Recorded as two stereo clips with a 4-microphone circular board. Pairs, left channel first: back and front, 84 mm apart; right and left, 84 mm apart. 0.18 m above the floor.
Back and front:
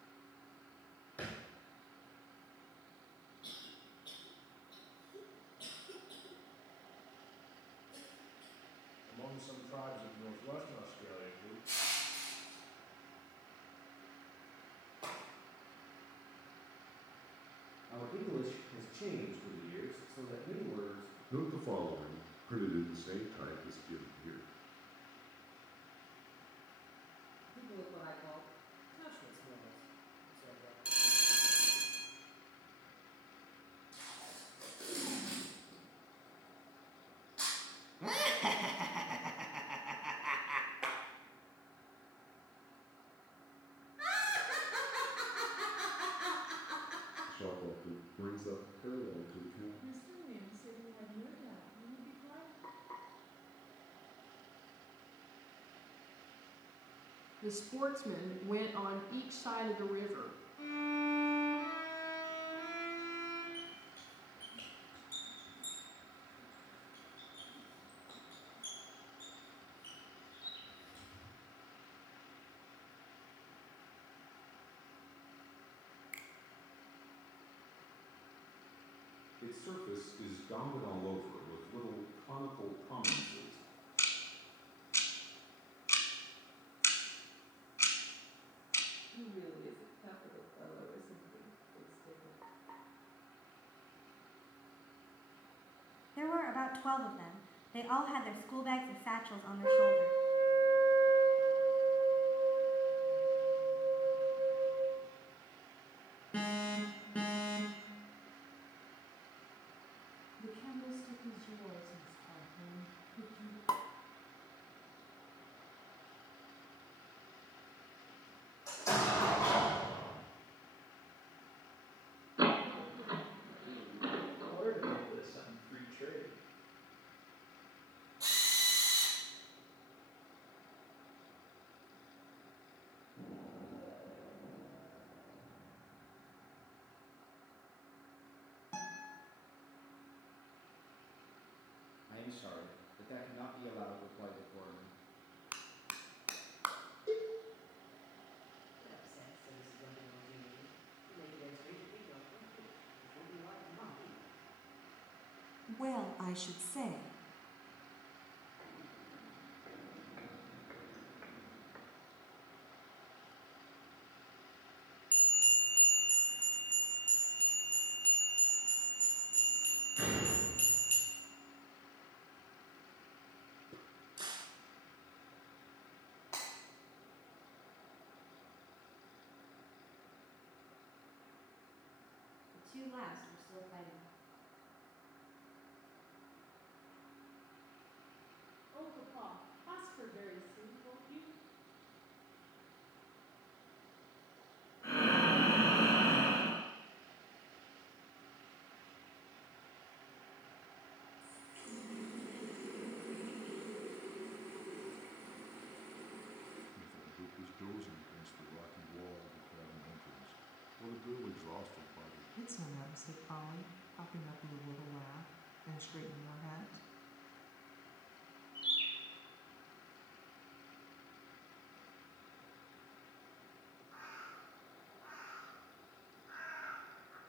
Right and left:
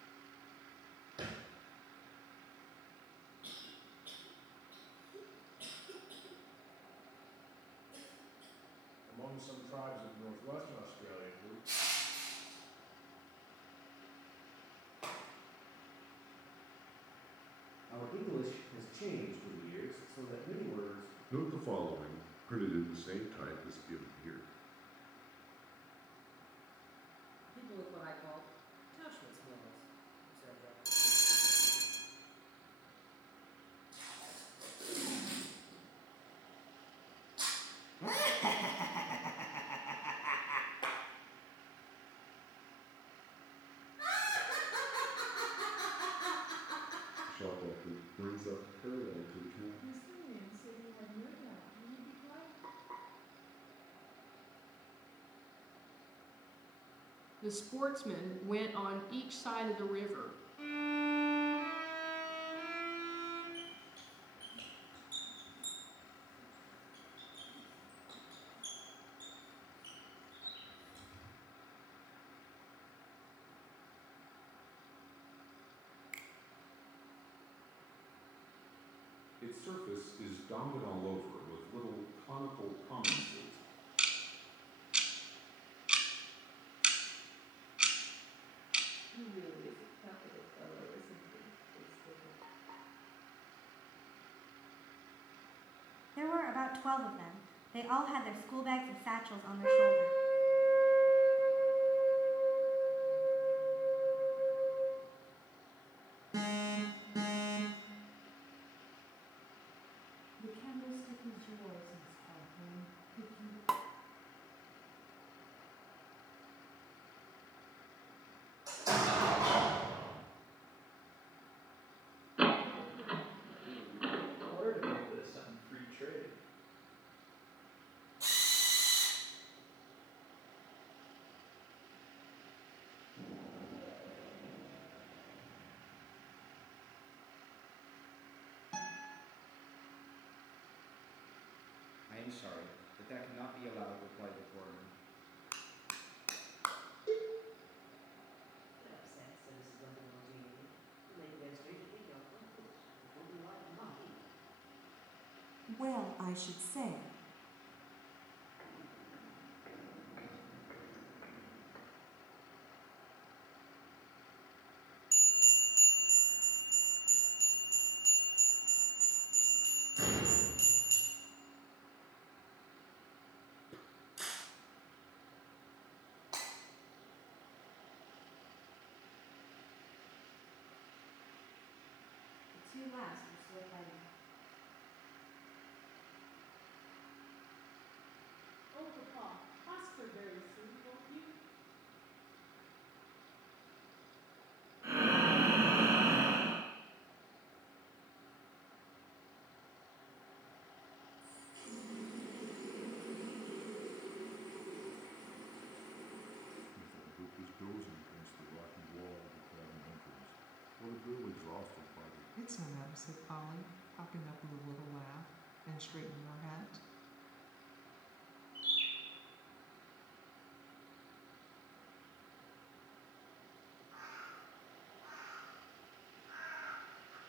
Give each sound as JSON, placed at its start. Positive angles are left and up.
{"t": 1.2, "sound": "a thud", "azimuth_deg": 110, "distance_m": 2.0}
{"t": 3.4, "sound": "a cough", "azimuth_deg": 155, "distance_m": 5.0}
{"t": 9.1, "sound": "a man speaking", "azimuth_deg": 130, "distance_m": 3.5}
{"t": 11.7, "sound": "crushing", "azimuth_deg": 130, "distance_m": 6.0}
{"t": 15.0, "sound": "a crack", "azimuth_deg": 10, "distance_m": 4.5}
{"t": 17.9, "sound": "a man speaking", "azimuth_deg": -55, "distance_m": 3.5}
{"t": 21.3, "sound": "a man speaking", "azimuth_deg": 10, "distance_m": 2.0}
{"t": 27.5, "sound": "a man speaking", "azimuth_deg": 175, "distance_m": 3.0}
{"t": 30.9, "sound": "a bell", "azimuth_deg": -70, "distance_m": 0.8}
{"t": 33.9, "sound": "tape being pulled", "azimuth_deg": 105, "distance_m": 4.5}
{"t": 38.0, "sound": "laughter", "azimuth_deg": -80, "distance_m": 1.4}
{"t": 40.8, "sound": "a clap", "azimuth_deg": -80, "distance_m": 3.0}
{"t": 44.0, "sound": "laughter", "azimuth_deg": -80, "distance_m": 3.5}
{"t": 47.3, "sound": "a man speaking", "azimuth_deg": 165, "distance_m": 2.5}
{"t": 49.8, "sound": "a woman speaking", "azimuth_deg": -50, "distance_m": 3.5}
{"t": 52.6, "sound": "frying", "azimuth_deg": 125, "distance_m": 5.0}
{"t": 57.4, "sound": "a woman speaking", "azimuth_deg": 0, "distance_m": 1.2}
{"t": 60.6, "sound": "a violin", "azimuth_deg": -170, "distance_m": 2.5}
{"t": 63.5, "sound": "a squeak", "azimuth_deg": 120, "distance_m": 6.0}
{"t": 70.3, "sound": "a bird", "azimuth_deg": -145, "distance_m": 1.3}
{"t": 76.1, "sound": "a finger snap", "azimuth_deg": 35, "distance_m": 0.8}
{"t": 79.4, "sound": "a man speaking", "azimuth_deg": 150, "distance_m": 3.5}
{"t": 83.0, "sound": "ticking", "azimuth_deg": 160, "distance_m": 1.0}
{"t": 89.1, "sound": "a woman speaking", "azimuth_deg": 145, "distance_m": 5.0}
{"t": 92.4, "sound": "frying", "azimuth_deg": 65, "distance_m": 2.5}
{"t": 96.2, "sound": "a woman speaking", "azimuth_deg": 140, "distance_m": 1.0}
{"t": 99.6, "sound": "a trumpet", "azimuth_deg": 5, "distance_m": 1.2}
{"t": 106.3, "sound": "an alarm", "azimuth_deg": 110, "distance_m": 2.5}
{"t": 110.4, "sound": "a woman speaking", "azimuth_deg": -120, "distance_m": 1.4}
{"t": 113.7, "sound": "a pop", "azimuth_deg": 180, "distance_m": 0.5}
{"t": 118.7, "sound": "an explosion", "azimuth_deg": 130, "distance_m": 6.0}
{"t": 122.4, "sound": "a door slam", "azimuth_deg": 15, "distance_m": 1.1}
{"t": 124.3, "sound": "a man speaking", "azimuth_deg": 160, "distance_m": 4.5}
{"t": 128.2, "sound": "a drill", "azimuth_deg": 40, "distance_m": 2.5}
{"t": 133.2, "sound": "an explosion", "azimuth_deg": 165, "distance_m": 3.0}
{"t": 138.7, "sound": "a guitar", "azimuth_deg": -160, "distance_m": 1.9}
{"t": 142.1, "sound": "a man speaking", "azimuth_deg": 180, "distance_m": 2.5}
{"t": 145.5, "sound": "a clap", "azimuth_deg": -55, "distance_m": 0.9}
{"t": 147.1, "sound": "a cowbell", "azimuth_deg": -50, "distance_m": 4.0}
{"t": 148.8, "sound": "a man speaking", "azimuth_deg": 125, "distance_m": 6.0}
{"t": 155.7, "sound": "a woman speaking", "azimuth_deg": 100, "distance_m": 1.3}
{"t": 158.6, "sound": "footsteps", "azimuth_deg": -10, "distance_m": 3.5}
{"t": 165.1, "sound": "a bell", "azimuth_deg": -120, "distance_m": 2.0}
{"t": 170.0, "sound": "an explosion", "azimuth_deg": 60, "distance_m": 1.7}
{"t": 173.7, "sound": "a crack", "azimuth_deg": 5, "distance_m": 0.7}
{"t": 176.3, "sound": "breaking glass", "azimuth_deg": 125, "distance_m": 6.0}
{"t": 182.5, "sound": "a woman speaking", "azimuth_deg": -65, "distance_m": 1.7}
{"t": 188.7, "sound": "a woman speaking", "azimuth_deg": 55, "distance_m": 4.0}
{"t": 194.8, "sound": "breathing", "azimuth_deg": 135, "distance_m": 1.6}
{"t": 201.2, "sound": "a running tap", "azimuth_deg": 60, "distance_m": 2.0}
{"t": 206.8, "sound": "a man speaking", "azimuth_deg": -80, "distance_m": 1.1}
{"t": 212.4, "sound": "a woman speaking", "azimuth_deg": -160, "distance_m": 1.2}
{"t": 218.6, "sound": "a bird", "azimuth_deg": 150, "distance_m": 2.5}
{"t": 223.9, "sound": "a bird", "azimuth_deg": 115, "distance_m": 2.5}